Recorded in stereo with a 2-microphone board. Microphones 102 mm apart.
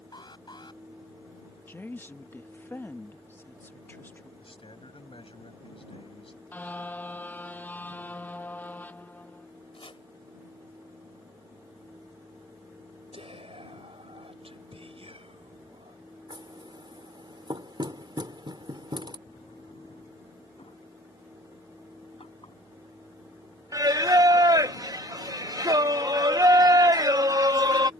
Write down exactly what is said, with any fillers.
Jason, defend, said Sir Tristram. The standard of measurement these days. Dare to be you.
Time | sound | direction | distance
0.1 | an alarm | 50° left (ahead or behind) | ?
1.7 | a woman speaking | 20° left (ahead or behind) | ?
4.4 | a man speaking | 65° left (ahead or behind) | ?
6.5 | a car horn | 15° left (ahead or behind) | ?
9.7 | chopping | 65° left (ahead or behind) | ?
13.1 | whispering | 75° right (ahead or behind) | ?
16.3 | knocking | 55° right (ahead or behind) | ?
19.3 | a drawer | 75° left (ahead or behind) | ?
23.7 | singing | 40° right (ahead or behind) | ?